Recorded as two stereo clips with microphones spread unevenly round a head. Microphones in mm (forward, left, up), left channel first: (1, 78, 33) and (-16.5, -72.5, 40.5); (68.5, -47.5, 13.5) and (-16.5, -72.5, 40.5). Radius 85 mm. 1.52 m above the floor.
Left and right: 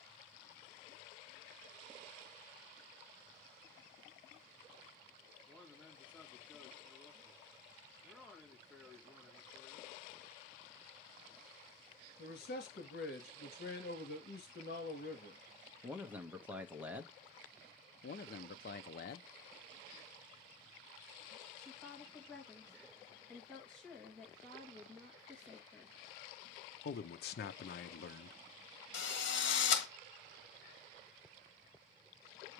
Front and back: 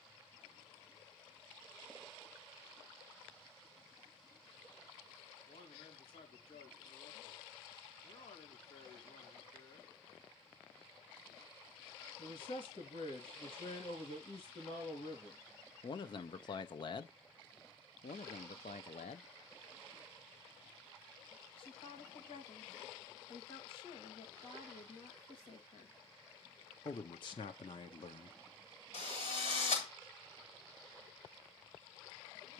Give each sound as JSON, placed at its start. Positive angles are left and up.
{"t": 5.5, "sound": "a man speaking", "azimuth_deg": 0, "distance_m": 4.0}
{"t": 12.2, "sound": "a man speaking", "azimuth_deg": 60, "distance_m": 3.0}
{"t": 15.8, "sound": "a man speaking", "azimuth_deg": -15, "distance_m": 0.9}
{"t": 18.0, "sound": "a man speaking", "azimuth_deg": 55, "distance_m": 0.6}
{"t": 21.6, "sound": "a woman speaking", "azimuth_deg": 0, "distance_m": 2.5}
{"t": 26.9, "sound": "a man speaking", "azimuth_deg": 60, "distance_m": 0.7}
{"t": 28.9, "sound": "a drill", "azimuth_deg": 70, "distance_m": 1.4}